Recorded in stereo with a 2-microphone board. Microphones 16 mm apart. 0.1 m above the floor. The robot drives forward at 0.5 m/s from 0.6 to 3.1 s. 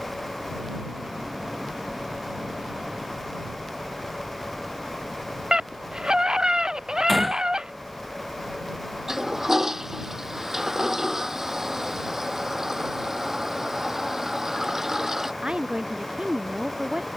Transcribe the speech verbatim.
I am going to the king, you know, for what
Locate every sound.
5.5 s a scream: 60° right (ahead or behind)
7.1 s a gunshot: 10° left (ahead or behind)
9.1 s a toilet flushing: 25° right (ahead or behind)
15.4 s a woman speaking: 65° right (ahead or behind)